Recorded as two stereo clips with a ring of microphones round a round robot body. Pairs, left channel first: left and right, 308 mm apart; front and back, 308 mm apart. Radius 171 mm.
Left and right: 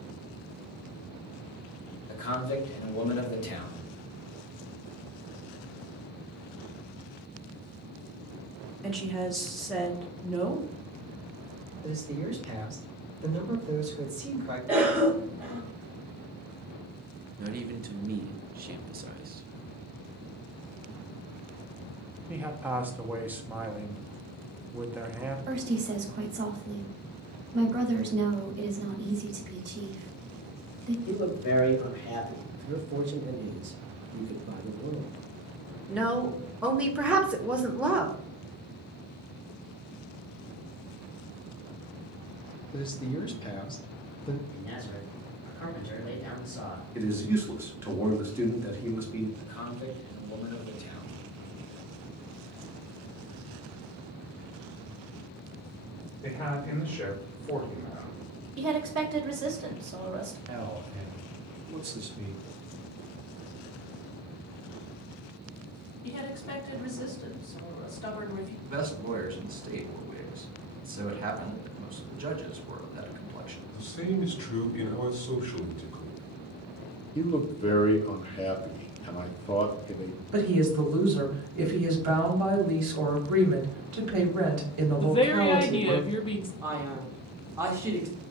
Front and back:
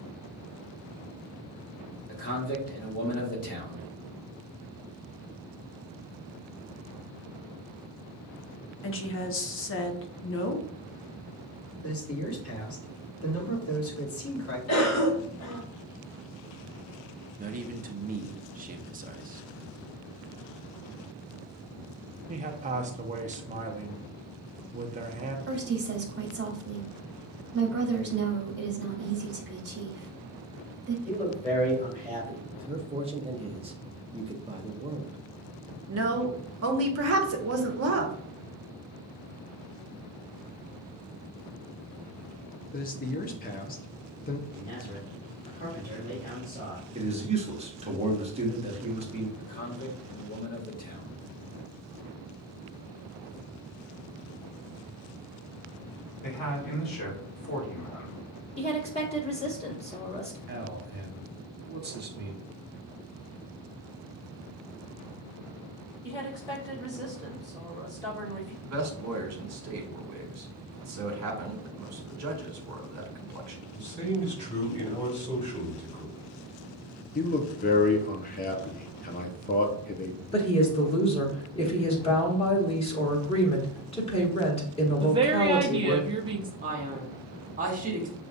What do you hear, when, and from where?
2.1 s a man speaking: 65° left, 1.1 m
8.8 s a woman speaking: straight ahead, 0.8 m
11.8 s a man speaking: 25° right, 1.5 m
14.7 s a cough: 10° right, 1.3 m
17.4 s a man speaking: 130° right, 0.7 m
22.3 s a man speaking: 165° right, 0.6 m
25.5 s a woman speaking: 135° right, 1.4 m
31.1 s a man speaking: 80° left, 2 m
32.5 s a man speaking: 120° right, 0.7 m
35.9 s a woman speaking: 175° right, 0.9 m
42.7 s a man speaking: 30° left, 0.6 m
44.5 s a man speaking: 65° left, 1.9 m
46.9 s a man speaking: 160° right, 1.1 m
49.4 s a man speaking: 60° left, 1.1 m
56.2 s a man speaking: 25° left, 1.7 m
58.6 s a woman speaking: 65° right, 1.5 m
60.5 s a man speaking: 125° right, 1.4 m
66.0 s a woman speaking: 75° left, 2 m
68.6 s a man speaking: 150° right, 1.4 m
73.7 s a man speaking: 85° left, 2.5 m
77.2 s a man speaking: 35° left, 0.5 m
80.3 s a woman speaking: 70° right, 1.3 m
85.0 s a woman speaking: 135° left, 0.6 m
86.6 s a man speaking: 160° right, 1.2 m